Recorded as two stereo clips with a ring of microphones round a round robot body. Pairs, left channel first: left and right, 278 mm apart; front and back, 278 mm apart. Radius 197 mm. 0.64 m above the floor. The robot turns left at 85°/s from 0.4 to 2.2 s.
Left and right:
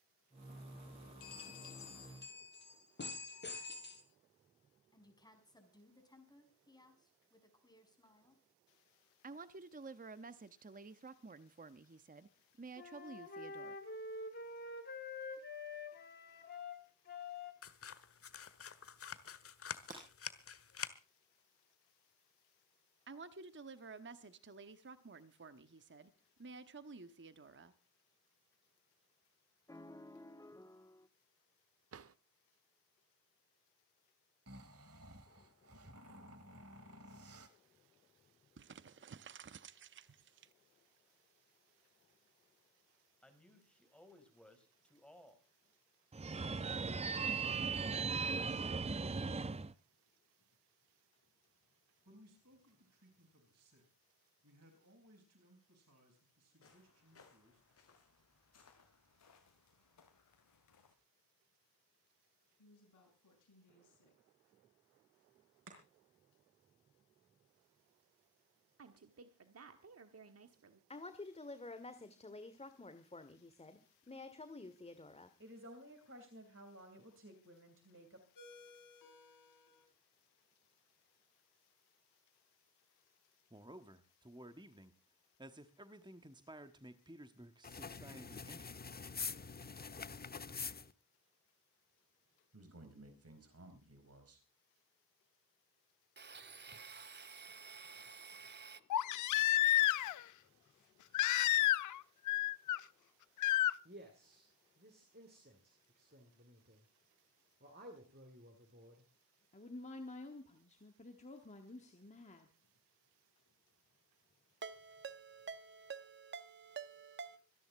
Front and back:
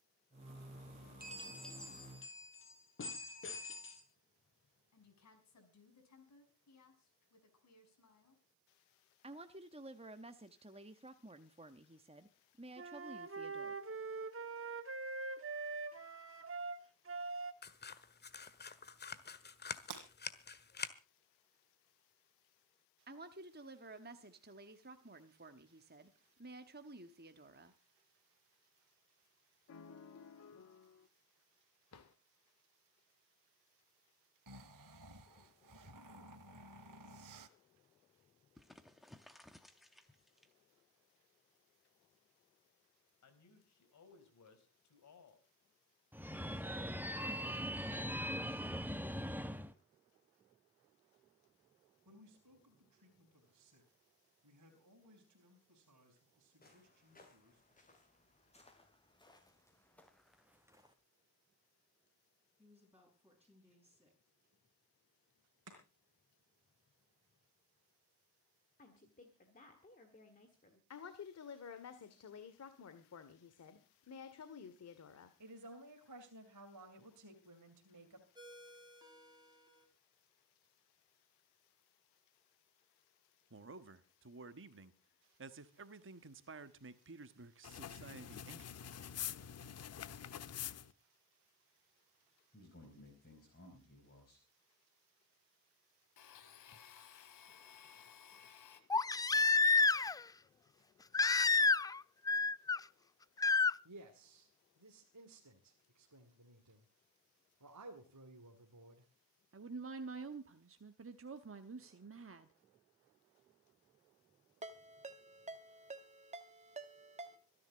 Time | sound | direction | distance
1.2 | a bell | 125° left | 4 m
4.9 | a woman speaking | 15° left | 6 m
9.2 | a woman speaking | 125° right | 0.6 m
12.8 | a flute | 150° left | 1.4 m
17.6 | scissors | 55° left | 1.5 m
19.9 | breaking glass | 160° right | 3 m
23.1 | a woman speaking | 130° right | 1.1 m
29.7 | a piano | 15° left | 1.4 m
31.9 | a drawer | 55° right | 0.8 m
34.5 | snoring | 145° right | 1.1 m
38.6 | crumpling | 90° right | 0.6 m
43.2 | a man speaking | 5° left | 4.5 m
46.1 | a phone ringing | 105° right | 0.5 m
52.0 | a man speaking | 140° right | 4.5 m
56.6 | footsteps | 55° left | 7.5 m
62.6 | a woman speaking | 95° left | 6.5 m
65.7 | chopping | 130° right | 4.5 m
68.8 | a woman speaking | 65° right | 1.4 m
70.9 | a woman speaking | 25° left | 1.8 m
75.4 | a woman speaking | 145° right | 2.5 m
78.3 | a ringtone | 105° left | 3.5 m
83.5 | a man speaking | 160° right | 1.0 m
87.6 | writing | 30° left | 0.9 m
92.5 | a man speaking | 65° right | 4.5 m
96.2 | a blender | 40° right | 1.2 m
98.9 | a baby crying | 80° left | 0.6 m
103.8 | a man speaking | 150° right | 2 m
109.5 | a woman speaking | 155° left | 1.1 m
114.6 | a ringtone | 120° right | 0.8 m